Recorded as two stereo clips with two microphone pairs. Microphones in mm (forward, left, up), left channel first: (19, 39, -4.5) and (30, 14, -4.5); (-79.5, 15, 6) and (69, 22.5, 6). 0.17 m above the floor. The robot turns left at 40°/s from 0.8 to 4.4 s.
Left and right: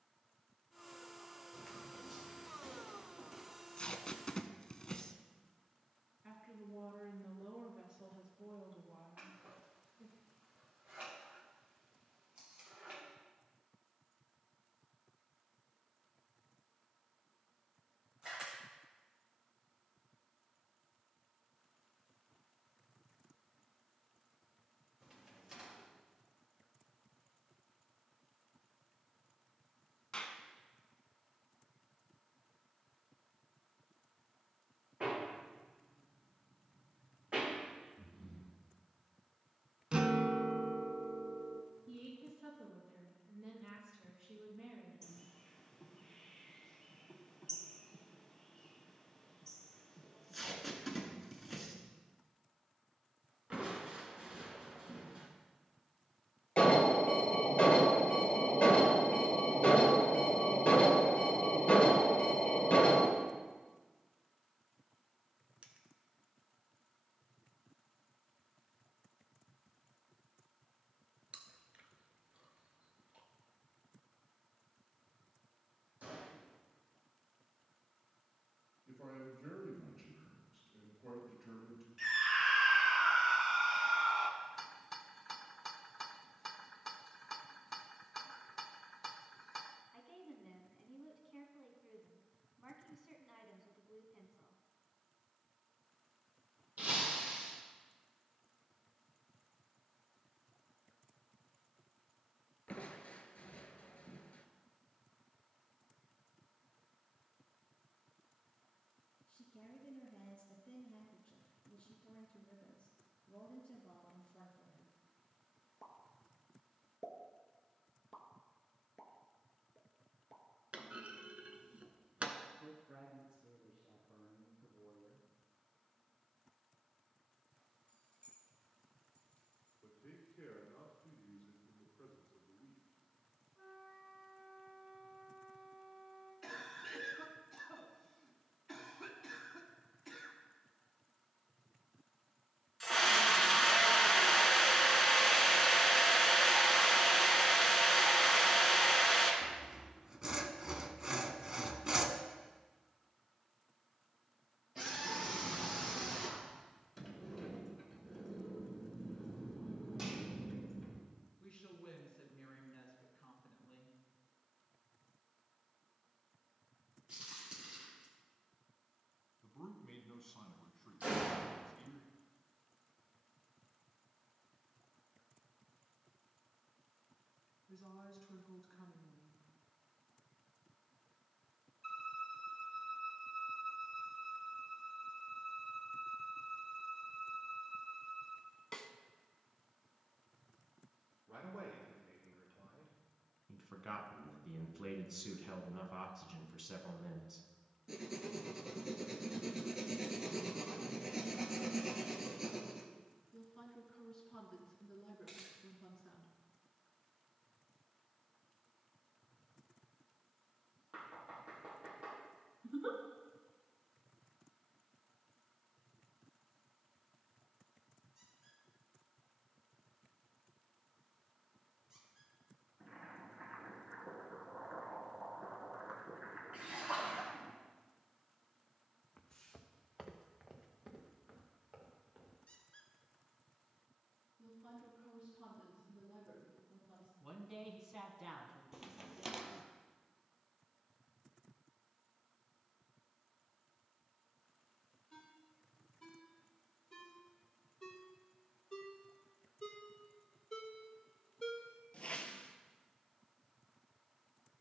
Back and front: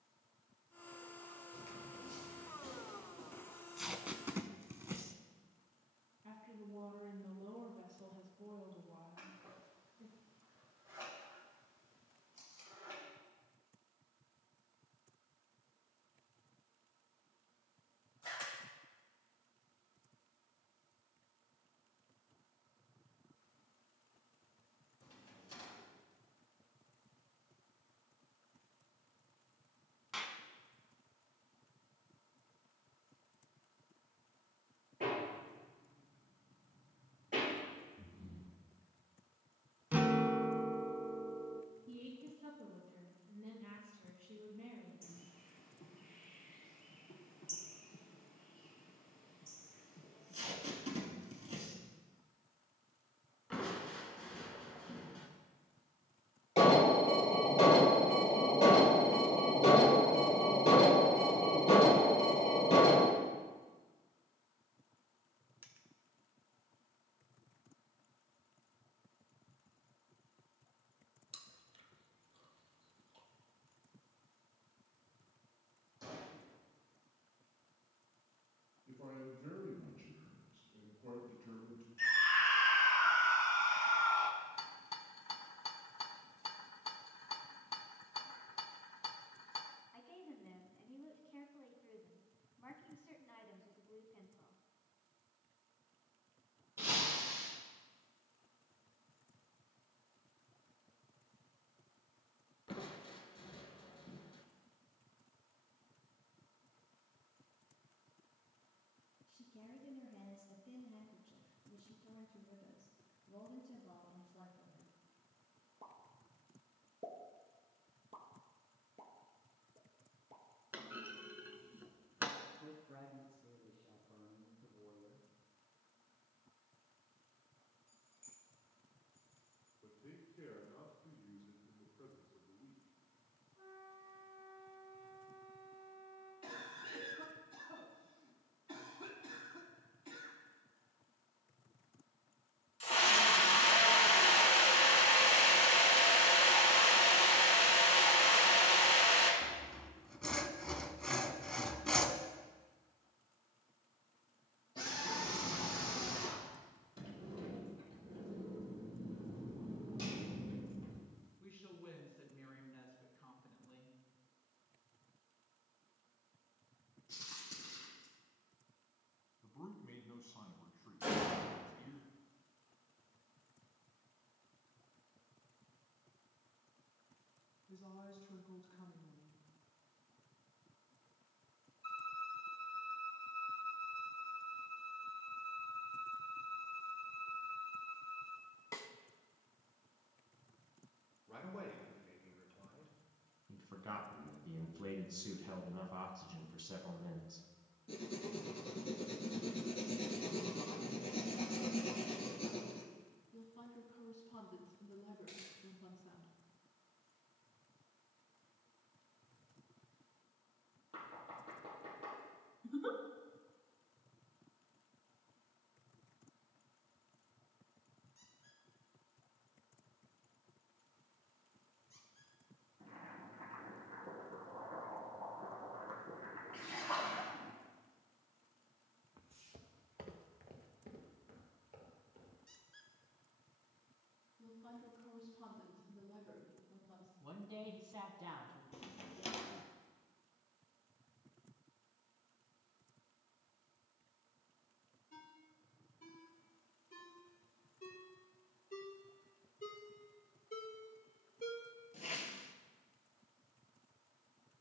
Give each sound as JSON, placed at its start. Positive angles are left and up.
{"t": 1.5, "sound": "footsteps", "azimuth_deg": 50, "distance_m": 3.5}
{"t": 3.5, "sound": "tape being pulled", "azimuth_deg": 105, "distance_m": 0.6}
{"t": 6.2, "sound": "a woman speaking", "azimuth_deg": -20, "distance_m": 2.5}
{"t": 9.2, "sound": "scissors", "azimuth_deg": -65, "distance_m": 4.5}
{"t": 12.3, "sound": "tape being pulled", "azimuth_deg": -30, "distance_m": 3.0}
{"t": 18.2, "sound": "a camera shutter", "azimuth_deg": -120, "distance_m": 4.0}
{"t": 25.0, "sound": "a crack", "azimuth_deg": -130, "distance_m": 4.5}
{"t": 30.1, "sound": "a clap", "azimuth_deg": 90, "distance_m": 1.0}
{"t": 35.0, "sound": "hammering", "azimuth_deg": -25, "distance_m": 4.5}
{"t": 38.0, "sound": "breathing", "azimuth_deg": 20, "distance_m": 2.5}
{"t": 39.9, "sound": "a guitar", "azimuth_deg": -65, "distance_m": 0.6}
{"t": 41.9, "sound": "a woman speaking", "azimuth_deg": -15, "distance_m": 3.0}
{"t": 45.0, "sound": "a bird", "azimuth_deg": -175, "distance_m": 1.2}
{"t": 50.0, "sound": "tape being pulled", "azimuth_deg": 20, "distance_m": 1.6}
{"t": 53.5, "sound": "crushing", "azimuth_deg": -95, "distance_m": 2.0}
{"t": 56.6, "sound": "an alarm", "azimuth_deg": 145, "distance_m": 2.5}
{"t": 65.6, "sound": "a dropped coin", "azimuth_deg": -70, "distance_m": 0.8}
{"t": 71.3, "sound": "chewing", "azimuth_deg": -35, "distance_m": 0.8}
{"t": 76.0, "sound": "a gunshot", "azimuth_deg": -60, "distance_m": 2.5}
{"t": 78.9, "sound": "a man speaking", "azimuth_deg": 15, "distance_m": 3.0}
{"t": 82.0, "sound": "a scream", "azimuth_deg": -130, "distance_m": 1.5}
{"t": 84.4, "sound": "a rattle", "azimuth_deg": -170, "distance_m": 0.5}
{"t": 89.9, "sound": "a woman speaking", "azimuth_deg": -125, "distance_m": 1.2}
{"t": 96.8, "sound": "breaking glass", "azimuth_deg": -70, "distance_m": 3.5}
{"t": 102.7, "sound": "crushing", "azimuth_deg": 130, "distance_m": 0.8}
{"t": 109.3, "sound": "a woman speaking", "azimuth_deg": 140, "distance_m": 3.0}
{"t": 115.8, "sound": "a pop", "azimuth_deg": 35, "distance_m": 1.1}
{"t": 120.7, "sound": "a clunk", "azimuth_deg": -70, "distance_m": 0.8}
{"t": 122.6, "sound": "a man speaking", "azimuth_deg": -35, "distance_m": 1.5}
{"t": 127.9, "sound": "keys jangling", "azimuth_deg": 150, "distance_m": 1.4}
{"t": 129.8, "sound": "a man speaking", "azimuth_deg": 135, "distance_m": 1.9}
{"t": 133.6, "sound": "a flute", "azimuth_deg": 10, "distance_m": 1.9}
{"t": 136.4, "sound": "a cough", "azimuth_deg": 20, "distance_m": 2.0}
{"t": 142.8, "sound": "a scream", "azimuth_deg": -165, "distance_m": 2.0}
{"t": 149.4, "sound": "sawing", "azimuth_deg": -100, "distance_m": 0.6}
{"t": 154.8, "sound": "a scream", "azimuth_deg": -125, "distance_m": 2.5}
{"t": 157.0, "sound": "a sliding door", "azimuth_deg": 30, "distance_m": 2.0}
{"t": 160.0, "sound": "crushing", "azimuth_deg": -5, "distance_m": 4.0}
{"t": 161.4, "sound": "a woman speaking", "azimuth_deg": 110, "distance_m": 1.8}
{"t": 167.1, "sound": "a crack", "azimuth_deg": -115, "distance_m": 4.0}
{"t": 169.4, "sound": "a man speaking", "azimuth_deg": 160, "distance_m": 1.1}
{"t": 171.0, "sound": "a gunshot", "azimuth_deg": -75, "distance_m": 4.5}
{"t": 177.7, "sound": "a woman speaking", "azimuth_deg": -170, "distance_m": 1.5}
{"t": 181.8, "sound": "a violin", "azimuth_deg": -155, "distance_m": 2.0}
{"t": 188.7, "sound": "a snare drum", "azimuth_deg": 140, "distance_m": 0.6}
{"t": 191.3, "sound": "a man speaking", "azimuth_deg": -90, "distance_m": 3.5}
{"t": 193.5, "sound": "a man speaking", "azimuth_deg": -5, "distance_m": 1.2}
{"t": 197.9, "sound": "writing", "azimuth_deg": -135, "distance_m": 1.1}
{"t": 203.3, "sound": "a woman speaking", "azimuth_deg": 180, "distance_m": 2.0}
{"t": 205.3, "sound": "a camera shutter", "azimuth_deg": 5, "distance_m": 2.5}
{"t": 210.9, "sound": "knocking", "azimuth_deg": -40, "distance_m": 4.5}
{"t": 212.6, "sound": "a giggle", "azimuth_deg": -90, "distance_m": 1.1}
{"t": 218.2, "sound": "a squeak", "azimuth_deg": -135, "distance_m": 2.5}
{"t": 222.8, "sound": "boiling", "azimuth_deg": -20, "distance_m": 1.7}
{"t": 226.5, "sound": "a splash", "azimuth_deg": -100, "distance_m": 4.5}
{"t": 229.2, "sound": "footsteps", "azimuth_deg": 60, "distance_m": 0.8}
{"t": 232.5, "sound": "a squeak", "azimuth_deg": 100, "distance_m": 1.6}
{"t": 234.4, "sound": "a woman speaking", "azimuth_deg": -80, "distance_m": 2.5}
{"t": 237.2, "sound": "a man speaking", "azimuth_deg": -15, "distance_m": 1.4}
{"t": 238.7, "sound": "a crack", "azimuth_deg": -140, "distance_m": 0.9}
{"t": 245.1, "sound": "a ringtone", "azimuth_deg": -175, "distance_m": 2.5}
{"t": 251.9, "sound": "a whoosh", "azimuth_deg": 145, "distance_m": 0.8}